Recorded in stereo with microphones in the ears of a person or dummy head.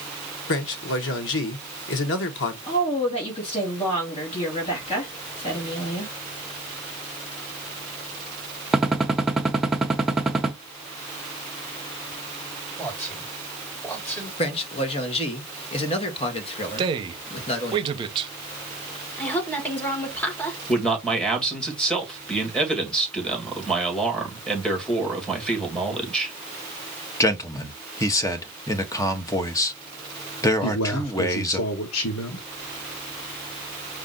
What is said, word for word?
French, L'Argengie, is another pond. Oh, that you could stay longer, dear Rebecca, said Amelia. Watson. Watson. French, L'Argengie, is another ponded thriller. Day. With not only Wait a bit. I hope nothing's wrong with Papa. Would not my absence itself be an evidence to them of my alarm, and therefore of my fatal knowledge? Gentlemen, he said, in a calm voice, there are two ways of... What she meant.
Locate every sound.
0.5 s a man speaking: 65° left (ahead or behind), 0.9 m
2.7 s a woman speaking: 35° left (ahead or behind), 2.5 m
8.7 s a gunshot: centre (ahead or behind), 0.8 m
12.8 s a man speaking: 10° left (ahead or behind), 4 m
14.4 s a man speaking: 30° left (ahead or behind), 1.3 m
16.8 s a man speaking: 30° right (ahead or behind), 1.0 m
19.2 s a woman speaking: 10° left (ahead or behind), 1.8 m
20.7 s a man speaking: 5° left (ahead or behind), 2.5 m
27.2 s a man speaking: 15° left (ahead or behind), 1.0 m
30.6 s a man speaking: 85° left, 0.9 m